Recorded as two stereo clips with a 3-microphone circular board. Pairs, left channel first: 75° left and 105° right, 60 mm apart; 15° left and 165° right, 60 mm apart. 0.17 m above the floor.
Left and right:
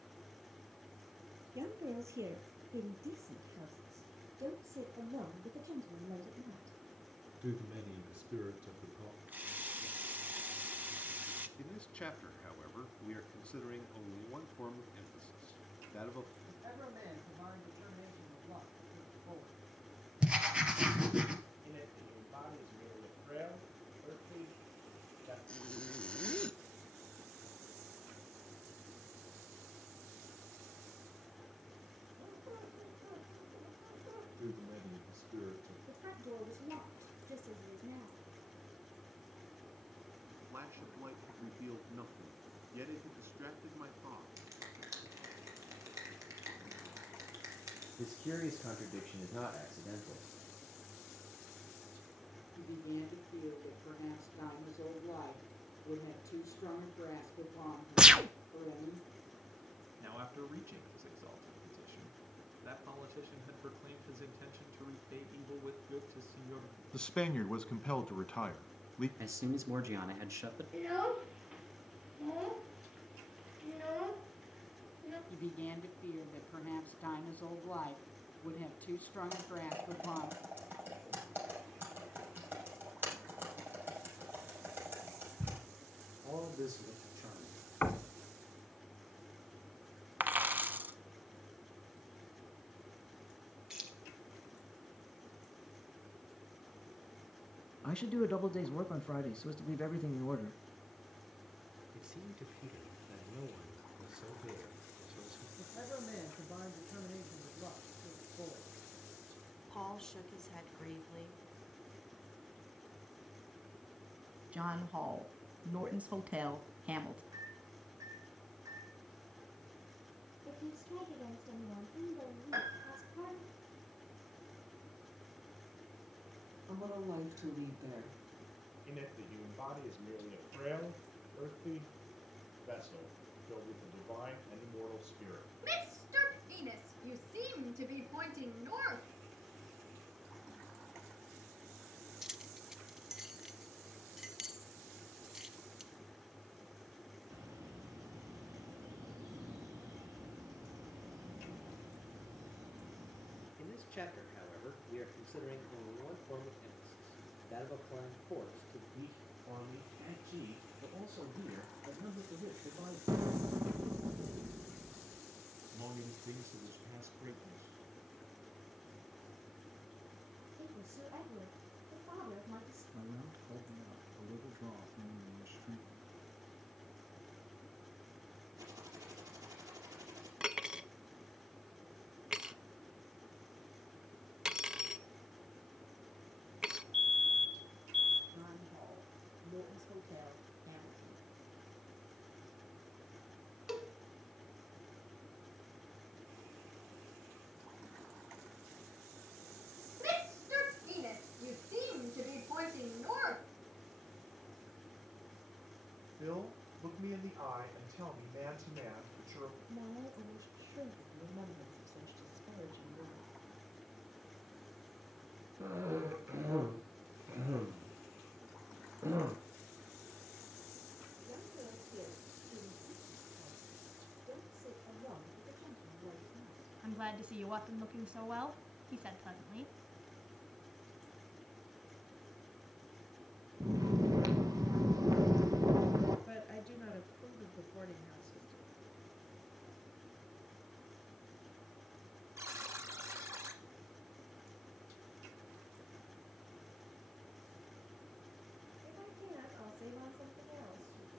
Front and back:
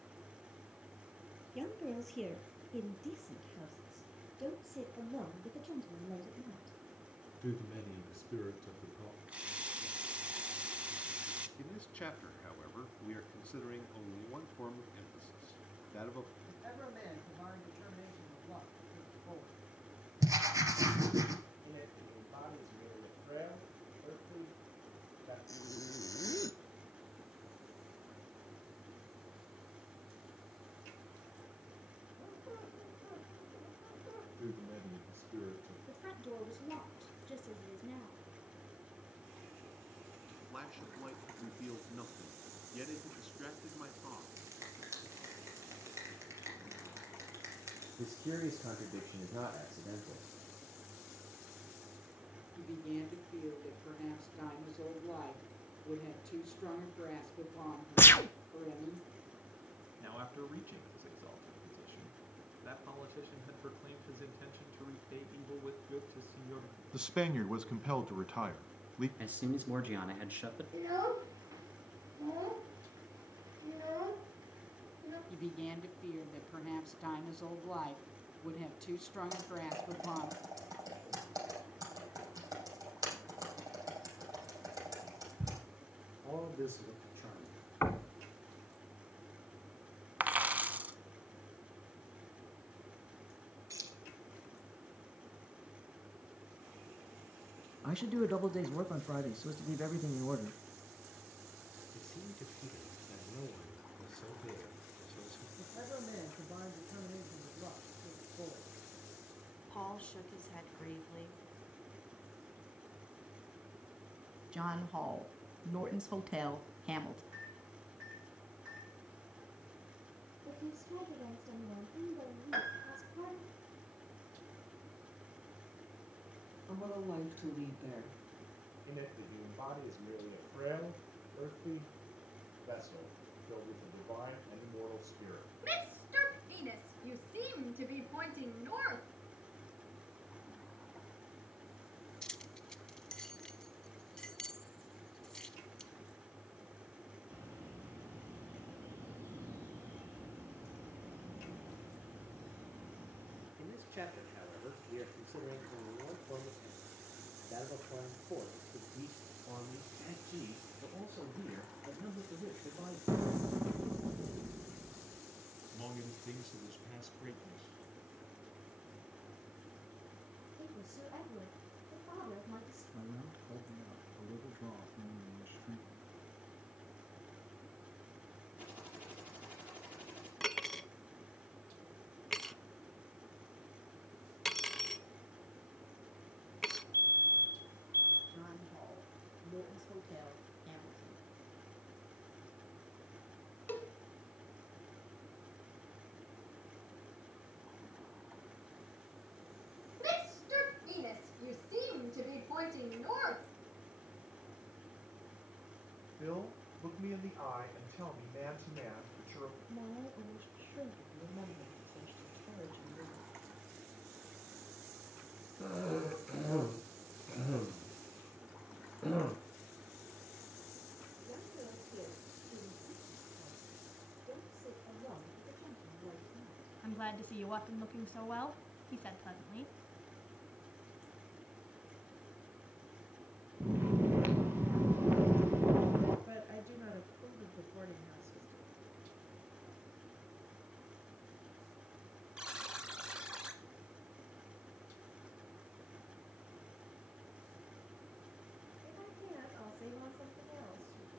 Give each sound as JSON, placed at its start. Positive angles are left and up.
{"t": 1.6, "sound": "a woman speaking", "azimuth_deg": -75, "distance_m": 4.0}
{"t": 7.4, "sound": "a man speaking", "azimuth_deg": -75, "distance_m": 1.9}
{"t": 9.3, "sound": "a running tap", "azimuth_deg": -120, "distance_m": 1.0}
{"t": 11.6, "sound": "a man speaking", "azimuth_deg": 35, "distance_m": 1.0}
{"t": 16.5, "sound": "a man speaking", "azimuth_deg": -90, "distance_m": 7.5}
{"t": 20.2, "sound": "writing", "azimuth_deg": 180, "distance_m": 2.5}
{"t": 21.6, "sound": "a man speaking", "azimuth_deg": -160, "distance_m": 6.0}
{"t": 25.5, "sound": "a zipper", "azimuth_deg": 0, "distance_m": 0.6}
{"t": 32.2, "sound": "a squeak", "azimuth_deg": -115, "distance_m": 6.0}
{"t": 34.4, "sound": "a man speaking", "azimuth_deg": -115, "distance_m": 8.5}
{"t": 35.9, "sound": "a woman speaking", "azimuth_deg": -75, "distance_m": 4.5}
{"t": 40.3, "sound": "a man speaking", "azimuth_deg": -85, "distance_m": 1.4}
{"t": 44.4, "sound": "a finger snap", "azimuth_deg": -135, "distance_m": 3.5}
{"t": 48.0, "sound": "a man speaking", "azimuth_deg": 160, "distance_m": 3.0}
{"t": 52.6, "sound": "a woman speaking", "azimuth_deg": 95, "distance_m": 2.5}
{"t": 58.0, "sound": "a gunshot", "azimuth_deg": -30, "distance_m": 0.6}
{"t": 60.0, "sound": "a man speaking", "azimuth_deg": -125, "distance_m": 2.0}
{"t": 66.9, "sound": "a man speaking", "azimuth_deg": 135, "distance_m": 1.1}
{"t": 69.2, "sound": "a man speaking", "azimuth_deg": -110, "distance_m": 2.5}
{"t": 70.7, "sound": "a child speaking", "azimuth_deg": 175, "distance_m": 2.5}
{"t": 75.3, "sound": "a woman speaking", "azimuth_deg": 80, "distance_m": 1.6}
{"t": 79.3, "sound": "typing on a keyboard", "azimuth_deg": -160, "distance_m": 5.5}
{"t": 86.2, "sound": "a man speaking", "azimuth_deg": -120, "distance_m": 7.0}
{"t": 87.8, "sound": "knocking", "azimuth_deg": 25, "distance_m": 1.4}
{"t": 90.2, "sound": "a dropped coin", "azimuth_deg": -130, "distance_m": 0.6}
{"t": 93.7, "sound": "keys jangling", "azimuth_deg": 175, "distance_m": 2.5}
{"t": 97.8, "sound": "a man speaking", "azimuth_deg": 130, "distance_m": 1.2}
{"t": 101.9, "sound": "a man speaking", "azimuth_deg": -50, "distance_m": 1.6}
{"t": 105.6, "sound": "a man speaking", "azimuth_deg": 160, "distance_m": 2.0}
{"t": 109.7, "sound": "a woman speaking", "azimuth_deg": 10, "distance_m": 1.5}
{"t": 114.5, "sound": "a woman speaking", "azimuth_deg": -120, "distance_m": 1.2}
{"t": 117.3, "sound": "a microwave", "azimuth_deg": -95, "distance_m": 6.5}
{"t": 120.5, "sound": "a woman speaking", "azimuth_deg": 160, "distance_m": 4.5}
{"t": 122.5, "sound": "a piano", "azimuth_deg": -95, "distance_m": 7.5}
{"t": 126.7, "sound": "a woman speaking", "azimuth_deg": -105, "distance_m": 5.0}
{"t": 128.9, "sound": "a man speaking", "azimuth_deg": 175, "distance_m": 5.0}
{"t": 135.6, "sound": "a shout", "azimuth_deg": -115, "distance_m": 2.5}
{"t": 142.2, "sound": "keys jangling", "azimuth_deg": -40, "distance_m": 0.7}
{"t": 147.3, "sound": "a bird", "azimuth_deg": -110, "distance_m": 4.5}
{"t": 153.6, "sound": "a man speaking", "azimuth_deg": 145, "distance_m": 4.0}
{"t": 158.9, "sound": "a man speaking", "azimuth_deg": -115, "distance_m": 6.5}
{"t": 163.1, "sound": "an explosion", "azimuth_deg": -115, "distance_m": 1.7}
{"t": 165.7, "sound": "a man speaking", "azimuth_deg": -80, "distance_m": 3.5}
{"t": 170.6, "sound": "a woman speaking", "azimuth_deg": -125, "distance_m": 5.5}
{"t": 172.9, "sound": "a man speaking", "azimuth_deg": -120, "distance_m": 2.0}
{"t": 178.6, "sound": "typing on a keyboard", "azimuth_deg": -100, "distance_m": 4.5}
{"t": 180.4, "sound": "cutlery clinking", "azimuth_deg": -60, "distance_m": 0.6}
{"t": 186.9, "sound": "a fire alarm", "azimuth_deg": 170, "distance_m": 4.0}
{"t": 188.3, "sound": "a woman speaking", "azimuth_deg": -85, "distance_m": 7.5}
{"t": 193.7, "sound": "a cowbell", "azimuth_deg": -30, "distance_m": 1.5}
{"t": 200.0, "sound": "a shout", "azimuth_deg": -145, "distance_m": 6.0}
{"t": 206.2, "sound": "a man speaking", "azimuth_deg": -115, "distance_m": 8.5}
{"t": 209.6, "sound": "a woman speaking", "azimuth_deg": -110, "distance_m": 3.5}
{"t": 215.6, "sound": "a cough", "azimuth_deg": -75, "distance_m": 3.5}
{"t": 221.3, "sound": "a woman speaking", "azimuth_deg": -140, "distance_m": 6.5}
{"t": 226.8, "sound": "a woman speaking", "azimuth_deg": -45, "distance_m": 1.6}
{"t": 233.6, "sound": "snoring", "azimuth_deg": -115, "distance_m": 1.3}
{"t": 236.3, "sound": "a woman speaking", "azimuth_deg": 155, "distance_m": 3.5}
{"t": 242.4, "sound": "a buzzer", "azimuth_deg": -95, "distance_m": 1.8}
{"t": 248.8, "sound": "a woman speaking", "azimuth_deg": -120, "distance_m": 8.5}